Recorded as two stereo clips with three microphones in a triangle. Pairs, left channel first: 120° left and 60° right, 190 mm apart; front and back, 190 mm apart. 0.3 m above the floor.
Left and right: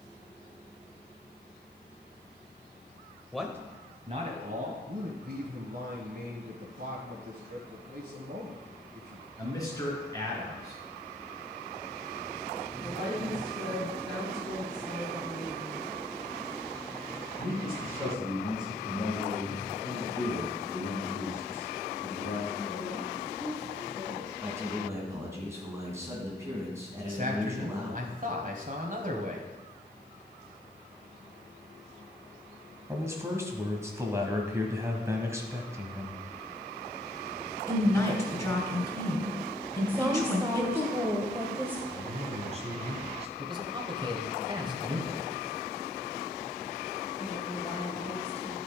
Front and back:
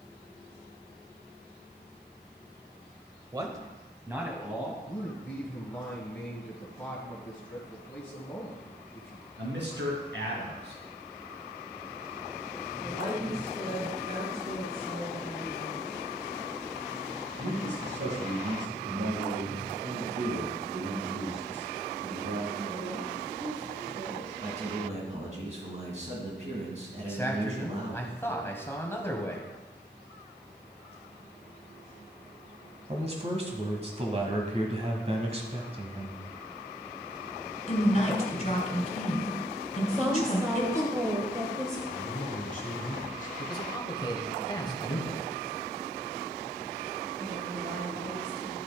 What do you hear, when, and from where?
3.3 s a man speaking: 155° right, 1.1 m; by 4.7 s 100° right, 2.5 m
4.8 s a man speaking: 75° right, 1.7 m
9.4 s a man speaking: 170° right, 3.5 m
12.8 s a woman speaking: 150° right, 4 m
17.4 s a man speaking: 165° right, 5 m
22.5 s a woman speaking: 170° left, 4 m
24.4 s a man speaking: 135° right, 3 m
27.0 s a man speaking: 70° right, 1.5 m
32.9 s a man speaking: 130° right, 1.5 m
37.7 s a woman speaking: 50° left, 2 m
39.9 s a woman speaking: 125° right, 0.9 m
41.9 s a man speaking: 20° right, 1.9 m
43.4 s a man speaking: 35° right, 1.1 m
47.2 s a woman speaking: 170° left, 2 m